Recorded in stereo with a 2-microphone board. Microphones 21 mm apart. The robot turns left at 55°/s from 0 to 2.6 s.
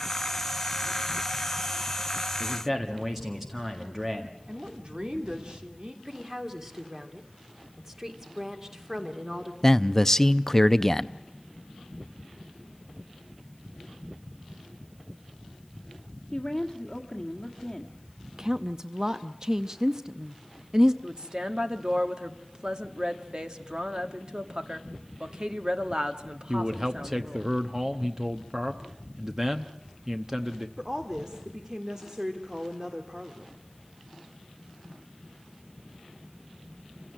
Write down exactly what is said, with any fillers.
This is better than wasting his time in dread. And what dream does she need? Pretty houses stood round it, and streets branched from it in all directions. Then the scene cleared again. He ran to the opening and looked in. The countenance of Lawton changed instantly. And his... He would stand by the door with her pleasant red face drawn up into a pucker, while Katie read aloud some impossible. He would help take the herd home, he told Tharp, and then he intended to... For all this, it became necessary to call another parliament.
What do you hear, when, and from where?
2.4 s a man speaking: 5° right (ahead or behind), 1.6 m; by 4.3 s 15° right (ahead or behind), 1.6 m
4.5 s a woman speaking: 45° right (ahead or behind), 2 m
6.0 s a woman speaking: 25° right (ahead or behind), 2 m
9.6 s a man speaking: 15° left (ahead or behind), 0.5 m
16.3 s a woman speaking: 15° left (ahead or behind), 1.5 m
18.4 s a woman speaking: 35° right (ahead or behind), 0.6 m
21.0 s a woman speaking: 45° right (ahead or behind), 1.3 m
26.5 s a man speaking: 30° right (ahead or behind), 0.8 m
30.8 s a woman speaking: 30° right (ahead or behind), 1.5 m